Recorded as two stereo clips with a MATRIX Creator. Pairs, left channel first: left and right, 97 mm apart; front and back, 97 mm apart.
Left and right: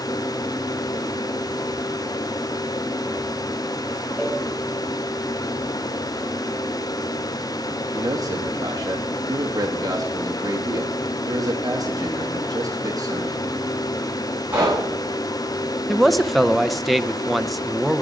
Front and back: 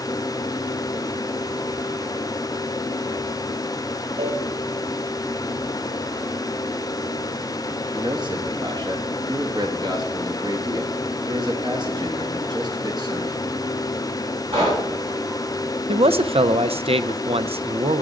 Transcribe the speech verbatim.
You know, said Natasha, you have read the Gospel a great deal. There is a passage in there that just fits so well. There was a fellow I stayed with once in Warwick.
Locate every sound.
4.2 s a cowbell: 170° left, 3.5 m
7.9 s a man speaking: 140° right, 2.5 m
14.5 s knocking: 160° right, 9.5 m
15.9 s a man speaking: straight behind, 0.7 m